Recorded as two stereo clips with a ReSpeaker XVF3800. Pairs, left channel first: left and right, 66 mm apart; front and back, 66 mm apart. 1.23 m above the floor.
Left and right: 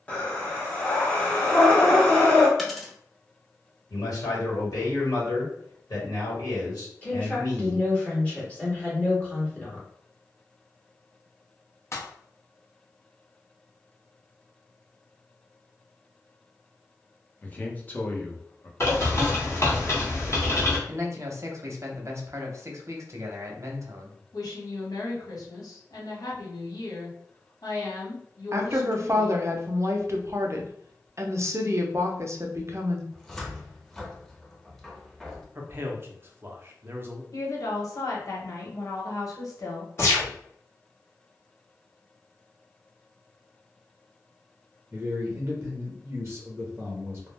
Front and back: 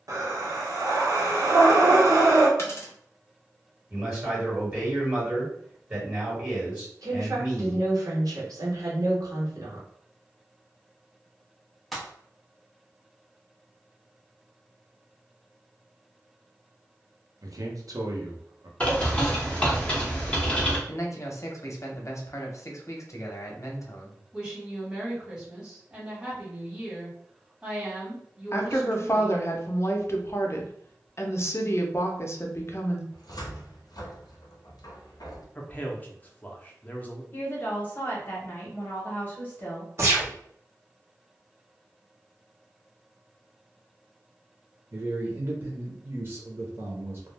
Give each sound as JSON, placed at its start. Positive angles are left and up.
{"t": 0.1, "sound": "breathing", "azimuth_deg": 160, "distance_m": 0.8}
{"t": 2.6, "sound": "a dropped coin", "azimuth_deg": 0, "distance_m": 0.7}
{"t": 3.9, "sound": "a man speaking", "azimuth_deg": 120, "distance_m": 1.3}
{"t": 7.0, "sound": "a woman speaking", "azimuth_deg": 160, "distance_m": 1.0}
{"t": 11.9, "sound": "a pop", "azimuth_deg": 85, "distance_m": 0.6}
{"t": 17.4, "sound": "a man speaking", "azimuth_deg": 155, "distance_m": 0.7}
{"t": 18.8, "sound": "a bird", "azimuth_deg": 60, "distance_m": 0.9}
{"t": 20.9, "sound": "a man speaking", "azimuth_deg": -45, "distance_m": 0.7}
{"t": 24.3, "sound": "a woman speaking", "azimuth_deg": 105, "distance_m": 1.3}
{"t": 28.5, "sound": "a woman speaking", "azimuth_deg": -45, "distance_m": 0.5}
{"t": 33.1, "sound": "a cupboard door", "azimuth_deg": 5, "distance_m": 0.6}
{"t": 35.5, "sound": "a man speaking", "azimuth_deg": -55, "distance_m": 0.6}
{"t": 37.3, "sound": "a woman speaking", "azimuth_deg": 55, "distance_m": 1.0}
{"t": 40.0, "sound": "a gunshot", "azimuth_deg": 135, "distance_m": 1.2}
{"t": 44.9, "sound": "a man speaking", "azimuth_deg": -145, "distance_m": 0.7}